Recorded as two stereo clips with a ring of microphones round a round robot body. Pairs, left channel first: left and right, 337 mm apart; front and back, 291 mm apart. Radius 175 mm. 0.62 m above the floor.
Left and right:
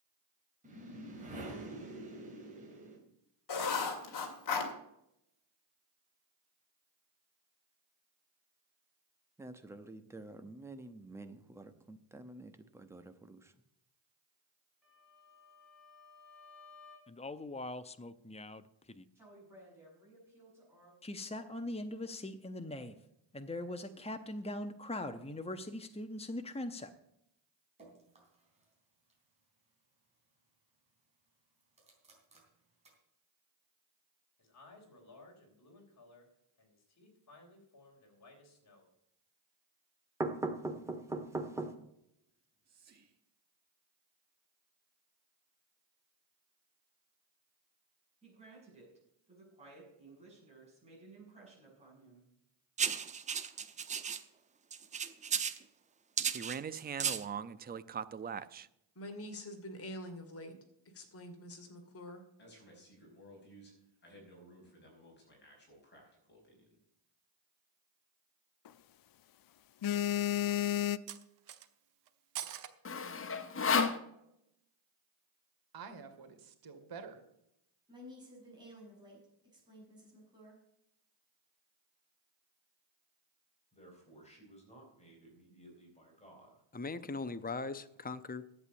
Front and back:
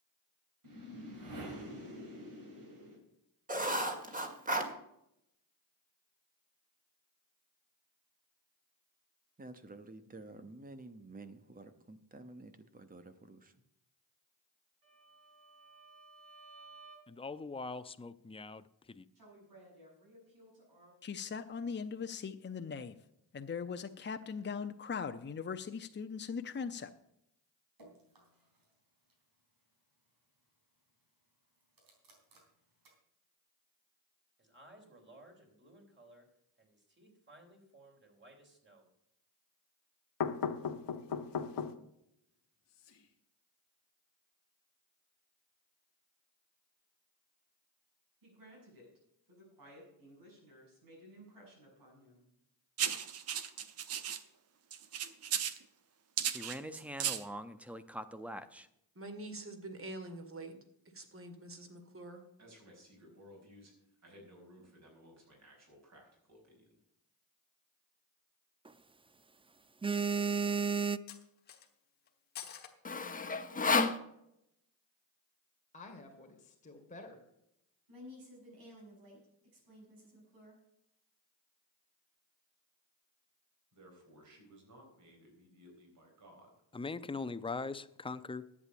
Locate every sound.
0.6 s a whoosh: 160° right, 3 m
3.5 s writing: 115° left, 2 m
9.4 s a man speaking: 165° right, 0.9 m
14.8 s a violin: straight behind, 4.5 m
17.1 s a man speaking: 45° left, 0.5 m
19.1 s a woman speaking: 175° right, 7.5 m
21.0 s a man speaking: 25° left, 0.7 m
27.8 s dripping: 160° right, 3.5 m
34.4 s a man speaking: 130° left, 3.5 m
40.2 s knocking: 10° right, 1.0 m
42.3 s whispering: 35° right, 1.2 m
48.2 s a woman speaking: 160° right, 6.5 m
52.8 s writing: 155° right, 0.8 m
56.3 s a man speaking: 100° right, 0.5 m
59.0 s a woman speaking: 140° left, 2 m
62.4 s a man speaking: 150° left, 5 m
68.7 s a phone buzzing: 105° left, 0.5 m
71.1 s cutlery clinking: 60° right, 1.0 m
72.8 s sawing: 55° left, 1.1 m
75.7 s a woman speaking: 70° right, 2 m
77.9 s a woman speaking: 170° right, 6 m
83.7 s a man speaking: 160° left, 4 m
86.7 s a man speaking: 55° left, 0.6 m